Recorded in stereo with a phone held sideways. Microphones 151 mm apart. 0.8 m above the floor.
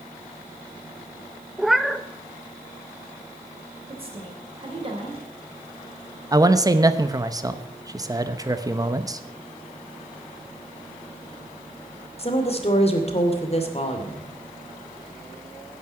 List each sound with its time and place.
1.6 s a cat meowing: centre (ahead or behind), 0.7 m
3.9 s a woman speaking: 40° right (ahead or behind), 3 m
6.3 s a man speaking: 25° right (ahead or behind), 0.8 m
12.2 s a woman speaking: 40° left (ahead or behind), 2.5 m